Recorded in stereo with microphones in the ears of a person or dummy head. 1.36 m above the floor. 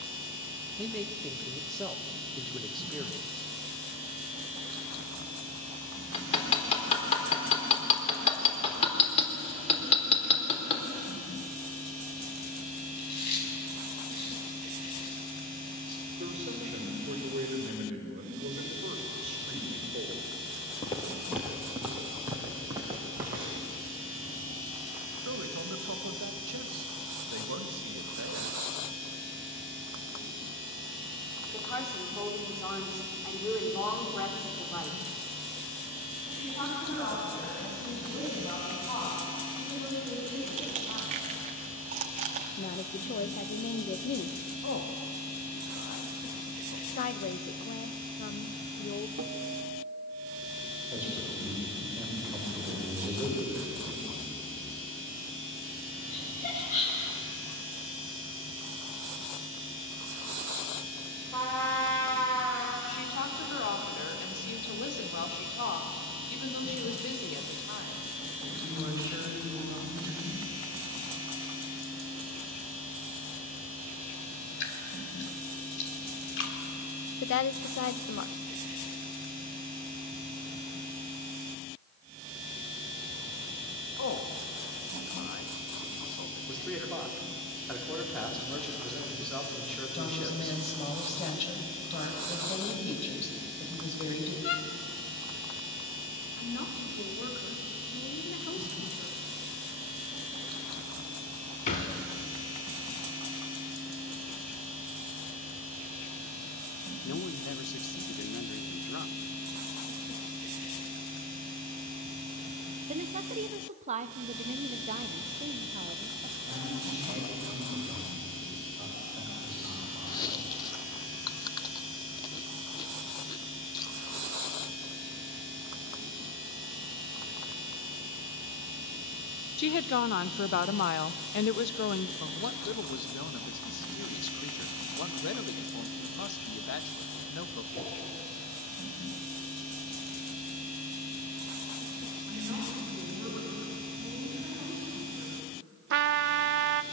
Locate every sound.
0.8 s a man speaking: 10° left (ahead or behind), 1.4 m
6.1 s hammering: 45° left (ahead or behind), 3.5 m
12.9 s chewing: 70° left (ahead or behind), 8.5 m
16.2 s a man speaking: 45° right (ahead or behind), 5 m
20.8 s footsteps: 10° left (ahead or behind), 1.9 m; by 23.7 s 30° right (ahead or behind), 5.5 m
25.2 s a man speaking: 80° right, 2 m
31.5 s a woman speaking: 5° left (ahead or behind), 3.5 m
36.3 s a woman speaking: 20° left (ahead or behind), 10 m
40.5 s crushing: 35° right (ahead or behind), 1.1 m
42.6 s a woman speaking: 60° left (ahead or behind), 1.0 m
44.6 s a man speaking: 80° left, 2 m
46.9 s a woman speaking: 35° left (ahead or behind), 1.2 m
49.2 s a guitar: 45° right (ahead or behind), 1.2 m
50.9 s a man speaking: 15° right (ahead or behind), 6.5 m
56.1 s laughter: 60° left (ahead or behind), 7.5 m
61.3 s a trumpet: 5° left (ahead or behind), 5 m
62.9 s a woman speaking: 85° left, 3.5 m
68.4 s a woman speaking: 30° right (ahead or behind), 7 m
74.6 s dripping: 85° left, 3.5 m
77.2 s a woman speaking: 75° left (ahead or behind), 0.8 m
84.0 s a man speaking: 75° left (ahead or behind), 2.0 m
86.5 s a man speaking: centre (ahead or behind), 4.5 m
89.9 s a woman speaking: 50° left (ahead or behind), 7 m
94.4 s a violin: 55° left (ahead or behind), 1.7 m
96.4 s a woman speaking: 80° left, 4 m
101.7 s a thud: 25° left (ahead or behind), 2 m
107.0 s a man speaking: 65° left (ahead or behind), 0.9 m
112.9 s a woman speaking: 40° right (ahead or behind), 0.9 m
116.5 s a man speaking: 30° right (ahead or behind), 7 m
120.1 s chewing: 30° left (ahead or behind), 0.8 m
129.6 s a woman speaking: 75° left (ahead or behind), 0.6 m
132.2 s a man speaking: 75° left (ahead or behind), 1.2 m
137.7 s a whoosh: 65° left (ahead or behind), 7.5 m
142.3 s a woman speaking: 25° right (ahead or behind), 10 m
145.9 s a trumpet: 60° right (ahead or behind), 0.6 m